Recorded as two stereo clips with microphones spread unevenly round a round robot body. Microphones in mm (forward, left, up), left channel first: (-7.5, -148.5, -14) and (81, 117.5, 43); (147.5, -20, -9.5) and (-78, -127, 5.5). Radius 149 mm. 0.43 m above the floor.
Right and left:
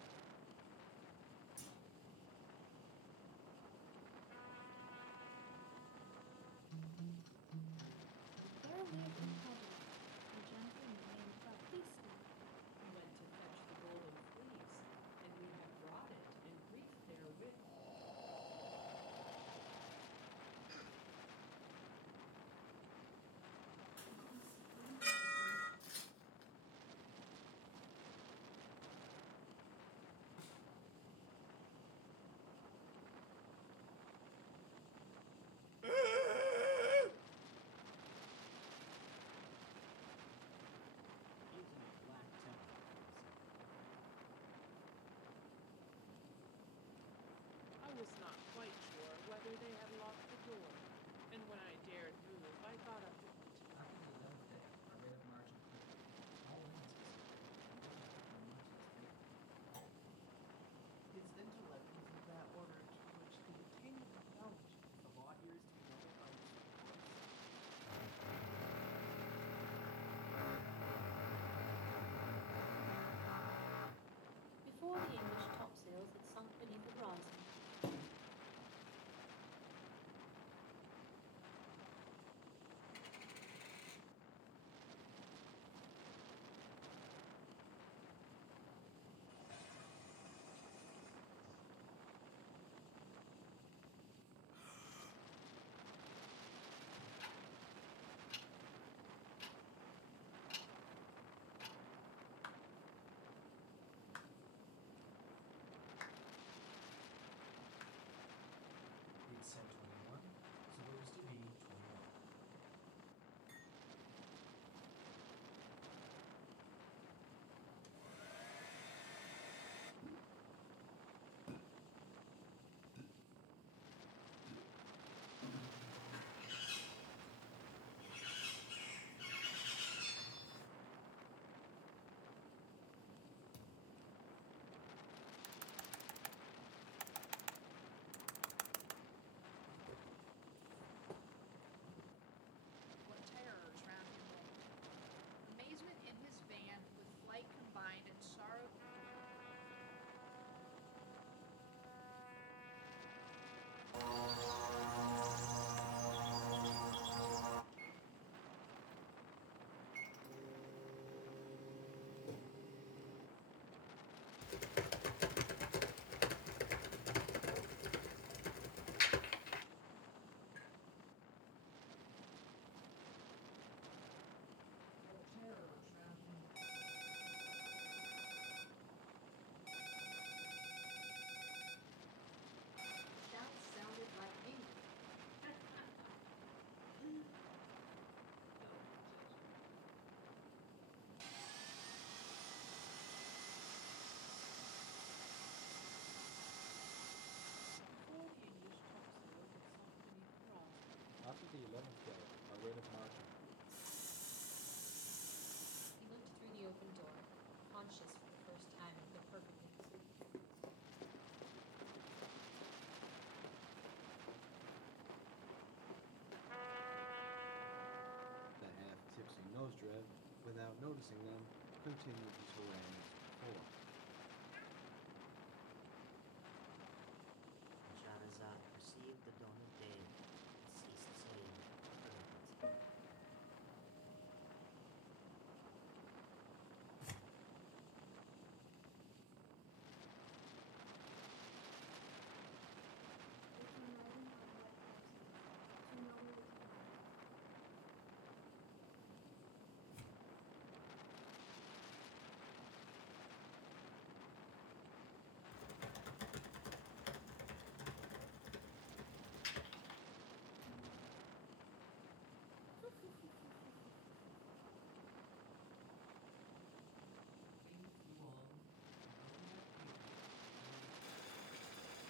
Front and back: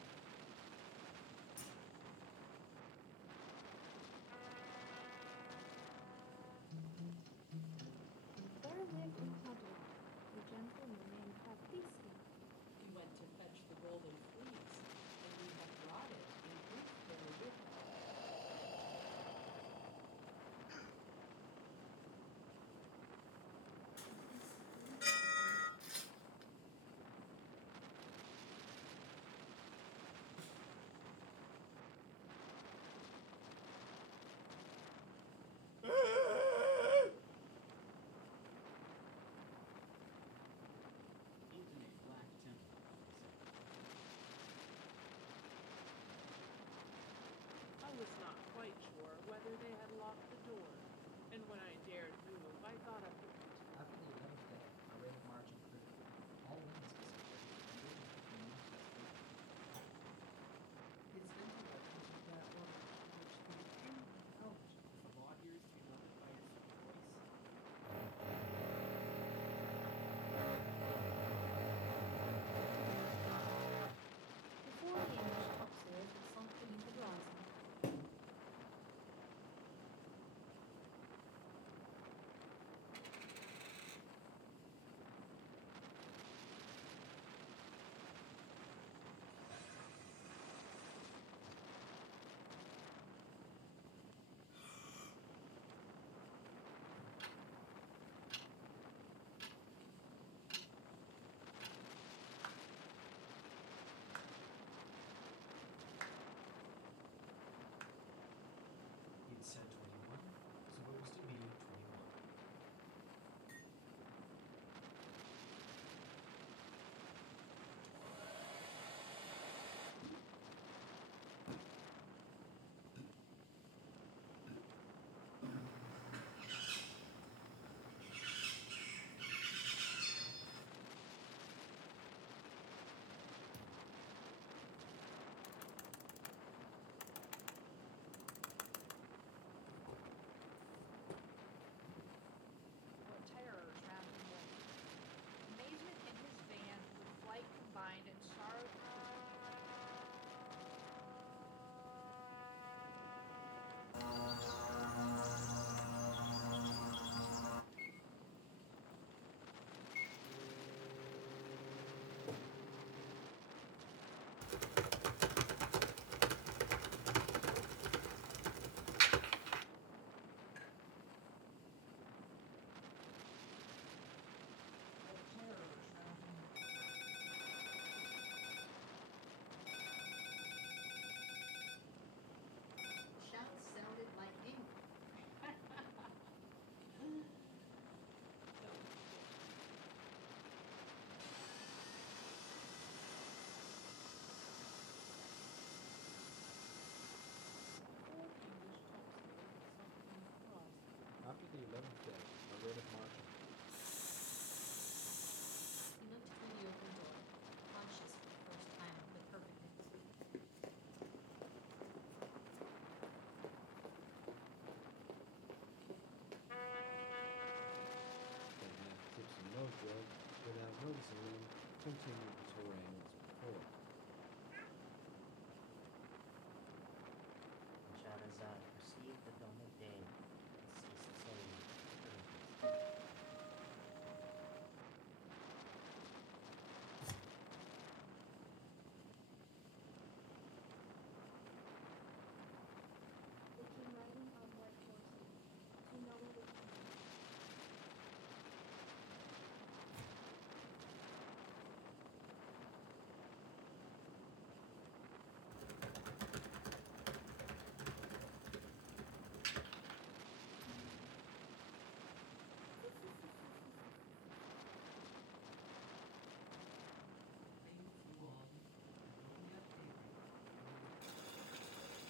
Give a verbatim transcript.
I was not quite sure whether they had locked the door, and when I dared move, I thought of it. After the eleventh day, my rate of march included all women specifically, incidental weapons of that order, which the king acknowledged if the law here is to be notified as the courts. Before the English topsails had sunk beneath the horizon, it said twenty-one, supposed to be twenty-one. And sorrow. After the eleventh day, our rate of marching. He looked through the open door, conscious for the first time of the perfectness. The man, tips and nose red, without noticing them, continued his harangue as before. Shahrazad perceived the dawn of day.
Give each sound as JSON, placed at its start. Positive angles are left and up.
{"t": 1.6, "sound": "a clunk", "azimuth_deg": -15, "distance_m": 4.5}
{"t": 4.3, "sound": "a trumpet", "azimuth_deg": -70, "distance_m": 6.0}
{"t": 6.7, "sound": "a guitar", "azimuth_deg": -100, "distance_m": 5.5}
{"t": 8.6, "sound": "a woman speaking", "azimuth_deg": 100, "distance_m": 1.1}
{"t": 12.8, "sound": "a woman speaking", "azimuth_deg": -40, "distance_m": 4.5}
{"t": 17.6, "sound": "breathing", "azimuth_deg": -35, "distance_m": 0.7}
{"t": 20.7, "sound": "a cough", "azimuth_deg": 10, "distance_m": 2.0}
{"t": 24.0, "sound": "a chime", "azimuth_deg": -25, "distance_m": 3.0}
{"t": 25.8, "sound": "tearing paper", "azimuth_deg": -70, "distance_m": 3.0}
{"t": 30.4, "sound": "a snare drum", "azimuth_deg": -110, "distance_m": 1.6}
{"t": 35.8, "sound": "a scream", "azimuth_deg": 135, "distance_m": 1.1}
{"t": 41.5, "sound": "a man speaking", "azimuth_deg": 155, "distance_m": 2.0}
{"t": 47.8, "sound": "a woman speaking", "azimuth_deg": -45, "distance_m": 1.1}
{"t": 53.7, "sound": "a man speaking", "azimuth_deg": -65, "distance_m": 6.0}
{"t": 59.7, "sound": "a clunk", "azimuth_deg": -145, "distance_m": 1.9}
{"t": 61.1, "sound": "a woman speaking", "azimuth_deg": -25, "distance_m": 3.5}
{"t": 64.9, "sound": "a man speaking", "azimuth_deg": -35, "distance_m": 3.0}
{"t": 67.8, "sound": "a drill", "azimuth_deg": -85, "distance_m": 1.1}
{"t": 74.7, "sound": "a woman speaking", "azimuth_deg": 145, "distance_m": 2.0}
{"t": 77.8, "sound": "a thud", "azimuth_deg": -35, "distance_m": 2.0}
{"t": 82.9, "sound": "a dropped coin", "azimuth_deg": -140, "distance_m": 2.0}
{"t": 89.3, "sound": "a toilet flushing", "azimuth_deg": -135, "distance_m": 4.5}
{"t": 94.5, "sound": "breathing", "azimuth_deg": -15, "distance_m": 3.5}
{"t": 96.9, "sound": "ticking", "azimuth_deg": -120, "distance_m": 5.0}
{"t": 102.4, "sound": "a clap", "azimuth_deg": -135, "distance_m": 1.2}
{"t": 109.3, "sound": "a man speaking", "azimuth_deg": -5, "distance_m": 4.5}
{"t": 113.5, "sound": "cutlery clinking", "azimuth_deg": -15, "distance_m": 8.5}
{"t": 117.8, "sound": "a hair dryer", "azimuth_deg": -85, "distance_m": 1.4}
{"t": 120.0, "sound": "a pop", "azimuth_deg": -15, "distance_m": 9.5}
{"t": 125.4, "sound": "a bird", "azimuth_deg": -140, "distance_m": 3.5}
{"t": 130.0, "sound": "a bell", "azimuth_deg": -35, "distance_m": 7.0}
{"t": 133.5, "sound": "a thud", "azimuth_deg": -95, "distance_m": 2.5}
{"t": 135.4, "sound": "typing on a keyboard", "azimuth_deg": 65, "distance_m": 0.5}
{"t": 139.7, "sound": "footsteps", "azimuth_deg": 35, "distance_m": 1.7}
{"t": 143.1, "sound": "a woman speaking", "azimuth_deg": 120, "distance_m": 0.9}
{"t": 148.8, "sound": "a trumpet", "azimuth_deg": -50, "distance_m": 5.5}
{"t": 153.9, "sound": "a bird", "azimuth_deg": 60, "distance_m": 0.9}
{"t": 157.7, "sound": "a microwave", "azimuth_deg": 5, "distance_m": 0.9}
{"t": 162.3, "sound": "a thud", "azimuth_deg": -55, "distance_m": 6.5}
{"t": 164.4, "sound": "typing on a keyboard", "azimuth_deg": -155, "distance_m": 0.8}
{"t": 170.6, "sound": "tapping", "azimuth_deg": -60, "distance_m": 7.0}
{"t": 175.1, "sound": "a woman speaking", "azimuth_deg": -45, "distance_m": 8.0}
{"t": 176.6, "sound": "a ringtone", "azimuth_deg": -20, "distance_m": 2.0}
{"t": 183.1, "sound": "a woman speaking", "azimuth_deg": -30, "distance_m": 4.5}
{"t": 185.1, "sound": "laughter", "azimuth_deg": -60, "distance_m": 5.0}
{"t": 191.2, "sound": "sawing", "azimuth_deg": 55, "distance_m": 0.5}
{"t": 197.9, "sound": "a woman speaking", "azimuth_deg": 135, "distance_m": 1.8}
{"t": 201.2, "sound": "a man speaking", "azimuth_deg": 150, "distance_m": 0.7}
{"t": 203.4, "sound": "a running tap", "azimuth_deg": -5, "distance_m": 7.0}
{"t": 206.0, "sound": "a woman speaking", "azimuth_deg": -10, "distance_m": 2.5}
{"t": 209.8, "sound": "running footsteps", "azimuth_deg": -15, "distance_m": 1.8}
{"t": 216.5, "sound": "a trumpet", "azimuth_deg": -20, "distance_m": 1.7}
{"t": 218.6, "sound": "a man speaking", "azimuth_deg": 40, "distance_m": 0.8}
{"t": 224.5, "sound": "a child speaking", "azimuth_deg": -110, "distance_m": 4.0}
{"t": 227.9, "sound": "a man speaking", "azimuth_deg": 115, "distance_m": 1.4}
{"t": 232.6, "sound": "a piano", "azimuth_deg": -175, "distance_m": 1.2}
{"t": 237.0, "sound": "tearing paper", "azimuth_deg": -50, "distance_m": 1.4}
{"t": 243.6, "sound": "a woman speaking", "azimuth_deg": 130, "distance_m": 2.0}
{"t": 249.9, "sound": "tearing paper", "azimuth_deg": -145, "distance_m": 3.5}
{"t": 255.5, "sound": "typing on a keyboard", "azimuth_deg": -140, "distance_m": 1.4}
{"t": 260.6, "sound": "a thud", "azimuth_deg": -65, "distance_m": 6.0}
{"t": 262.8, "sound": "laughter", "azimuth_deg": 175, "distance_m": 0.9}
{"t": 267.6, "sound": "a man speaking", "azimuth_deg": -5, "distance_m": 7.0}
{"t": 271.0, "sound": "boiling", "azimuth_deg": -90, "distance_m": 3.5}